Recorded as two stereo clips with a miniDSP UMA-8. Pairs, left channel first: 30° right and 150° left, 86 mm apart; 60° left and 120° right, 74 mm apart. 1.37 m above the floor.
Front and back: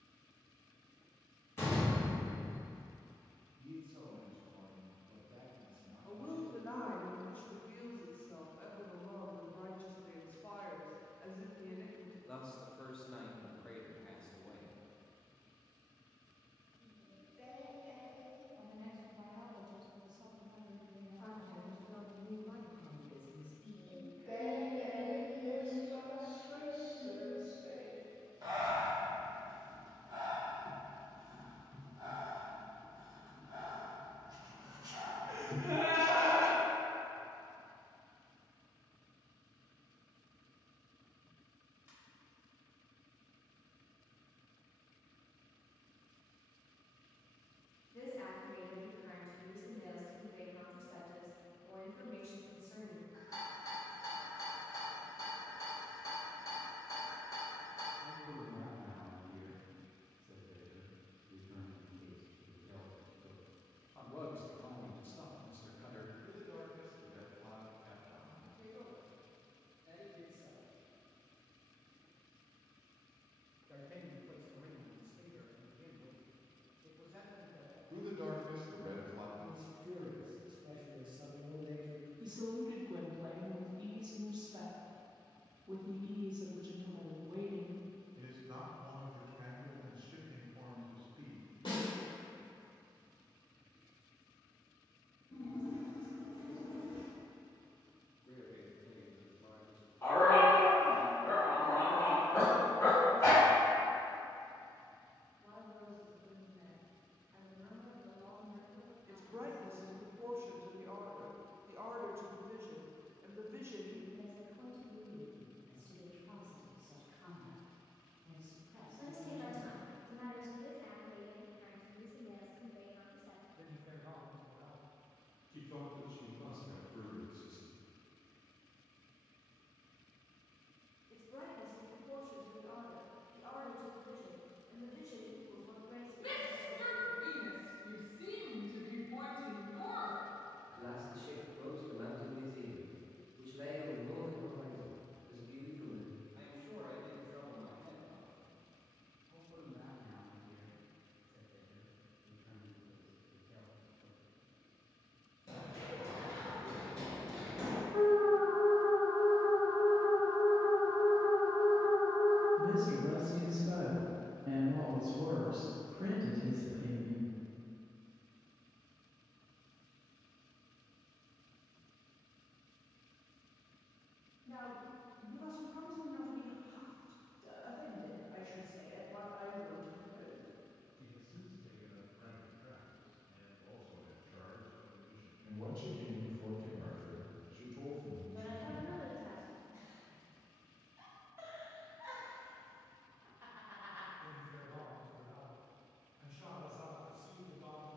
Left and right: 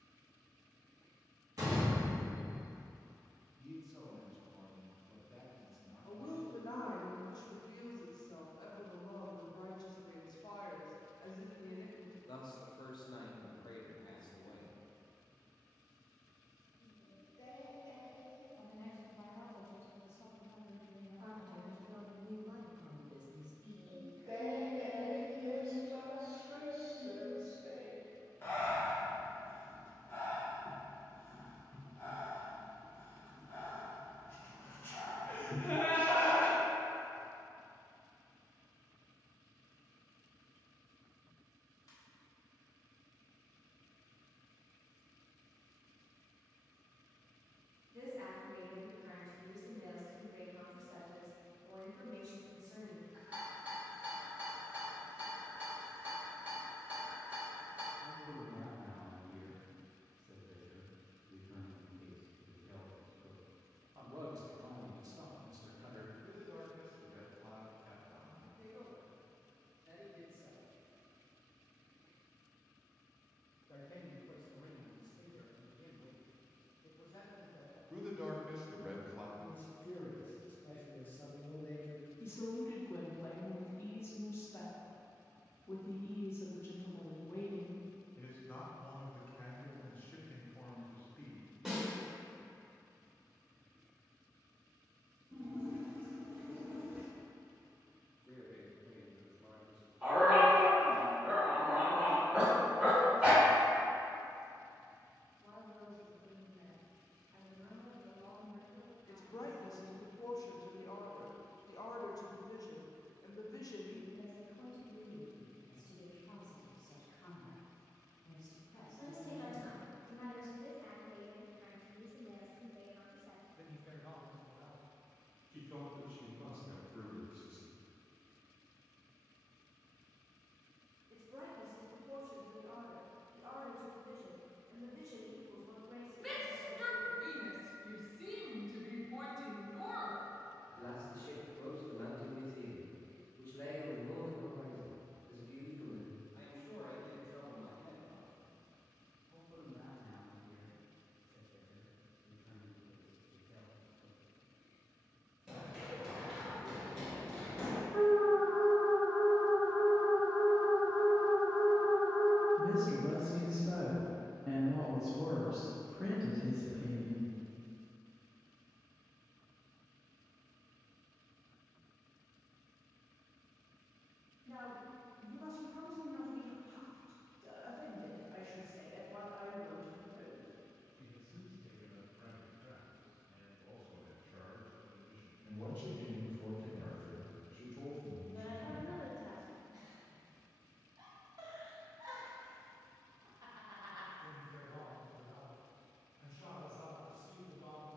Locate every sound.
1.6 s a door slam: 85° right, 1.3 m
3.6 s a man speaking: 155° left, 1.0 m
6.0 s a woman speaking: 40° left, 0.7 m
12.3 s a man speaking: 50° left, 0.6 m
16.8 s singing: 70° left, 0.6 m
18.6 s a woman speaking: 115° left, 0.7 m
21.2 s a woman speaking: 100° right, 0.8 m
23.6 s singing: 105° right, 1.7 m
28.4 s breathing: 120° left, 0.7 m
35.3 s a gasp: 115° left, 0.5 m
41.9 s a ringtone: 90° left, 1.3 m
47.9 s a woman speaking: 85° right, 1.4 m
53.1 s a rattle: 55° right, 1.2 m
58.0 s a man speaking: 165° left, 0.8 m
64.0 s a man speaking: 95° right, 0.8 m
66.2 s a man speaking: 130° right, 1.9 m
68.6 s a woman speaking: straight behind, 1.6 m
73.7 s a man speaking: 75° left, 0.7 m
77.9 s a man speaking: 160° left, 0.7 m
79.4 s a man speaking: 125° left, 0.9 m
82.2 s a woman speaking: 115° left, 0.9 m
88.2 s a man speaking: 125° left, 0.7 m
91.7 s a snare drum: 40° right, 1.3 m
95.3 s a splash: 60° right, 1.1 m
98.2 s a man speaking: 40° right, 0.8 m
100.0 s a dog barking: 55° right, 1.2 m
105.4 s a woman speaking: 155° right, 1.7 m
109.1 s a woman speaking: 90° left, 0.6 m
114.1 s a woman speaking: 80° left, 0.9 m
119.0 s a woman speaking: 95° left, 1.4 m
120.6 s a woman speaking: 55° right, 0.5 m
123.5 s a man speaking: 155° left, 0.8 m
125.5 s a man speaking: 60° right, 1.9 m
131.1 s a woman speaking: 80° right, 0.6 m
136.2 s a shout: 25° right, 1.0 m
140.7 s a man speaking: 125° left, 1.3 m
146.3 s a man speaking: 115° left, 0.9 m
149.3 s a man speaking: 175° right, 1.8 m
155.5 s running footsteps: 45° right, 1.7 m; by 157.8 s 90° left, 1.4 m
157.9 s an alarm: 150° left, 1.8 m
162.6 s a woman speaking: 155° left, 0.6 m
174.4 s a woman speaking: 75° right, 1.9 m
180.9 s a man speaking: 35° right, 1.2 m
185.4 s a man speaking: 125° left, 1.4 m
188.3 s a woman speaking: 35° left, 0.7 m
189.7 s a giggle: 150° right, 0.8 m
194.2 s a man speaking: 70° left, 1.5 m